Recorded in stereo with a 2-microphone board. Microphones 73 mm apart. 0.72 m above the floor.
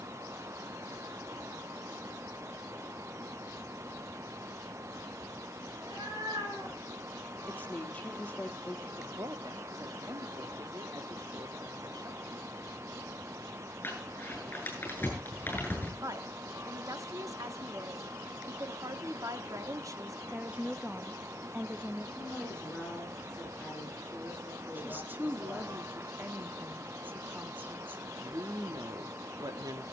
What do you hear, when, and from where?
5.7 s a cat meowing: 75° right (ahead or behind), 5.5 m
7.5 s a woman speaking: 20° left (ahead or behind), 1.4 m
9.0 s a man speaking: 55° right (ahead or behind), 0.9 m
13.8 s crumpling: 25° left (ahead or behind), 8 m
16.0 s a woman speaking: 50° right (ahead or behind), 1.2 m
20.3 s a woman speaking: 20° right (ahead or behind), 0.7 m
22.1 s a woman speaking: 15° left (ahead or behind), 8 m
24.8 s a woman speaking: 25° right (ahead or behind), 1.3 m
28.2 s a woman speaking: 60° right (ahead or behind), 1.1 m